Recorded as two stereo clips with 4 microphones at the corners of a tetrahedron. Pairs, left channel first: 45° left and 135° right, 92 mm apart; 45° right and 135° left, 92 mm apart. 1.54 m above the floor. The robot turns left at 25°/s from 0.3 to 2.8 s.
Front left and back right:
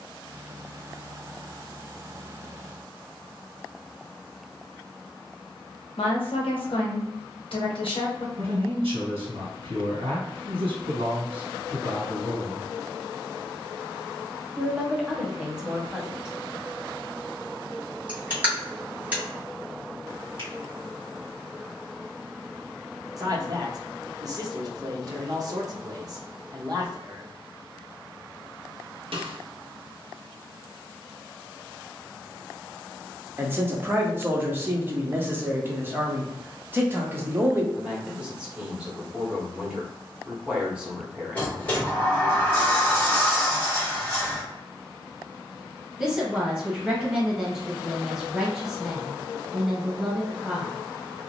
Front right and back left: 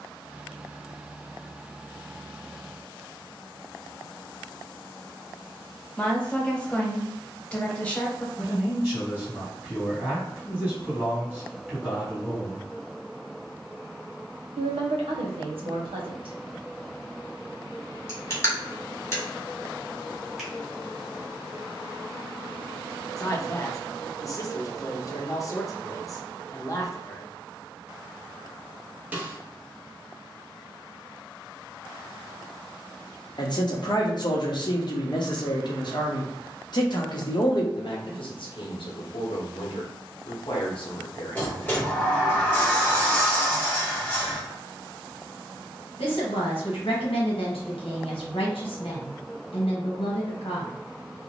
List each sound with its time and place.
6.0 s a woman speaking: 30° left, 0.9 m
8.3 s a man speaking: 150° right, 1.4 m
14.6 s a woman speaking: 145° left, 0.9 m
18.1 s crushing: 75° right, 1.6 m
20.4 s a finger snap: 140° right, 1.4 m
23.2 s a man speaking: 95° right, 0.8 m
29.1 s a snare drum: 155° right, 0.6 m
33.4 s a man speaking: 75° right, 0.8 m
37.8 s a man speaking: 55° right, 1.0 m
41.4 s a sliding door: 5° right, 1.1 m
46.0 s a woman speaking: 55° right, 1.3 m